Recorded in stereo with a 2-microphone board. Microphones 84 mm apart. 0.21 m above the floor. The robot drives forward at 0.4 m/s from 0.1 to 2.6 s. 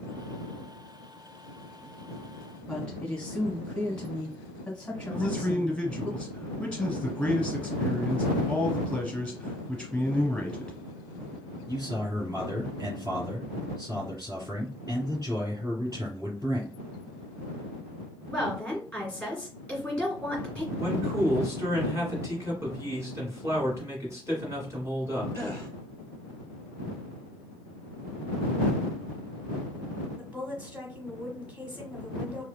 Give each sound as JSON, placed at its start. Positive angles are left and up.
{"t": 2.7, "sound": "a woman speaking", "side_deg": 10, "distance_m": 1.0}
{"t": 5.1, "sound": "a man speaking", "side_deg": 15, "distance_m": 1.0}
{"t": 11.7, "sound": "a man speaking", "side_deg": -40, "distance_m": 1.6}
{"t": 18.3, "sound": "a woman speaking", "side_deg": 15, "distance_m": 1.7}
{"t": 20.8, "sound": "a man speaking", "side_deg": -35, "distance_m": 1.5}
{"t": 25.3, "sound": "a gasp", "side_deg": 30, "distance_m": 0.9}
{"t": 30.2, "sound": "a woman speaking", "side_deg": -15, "distance_m": 1.2}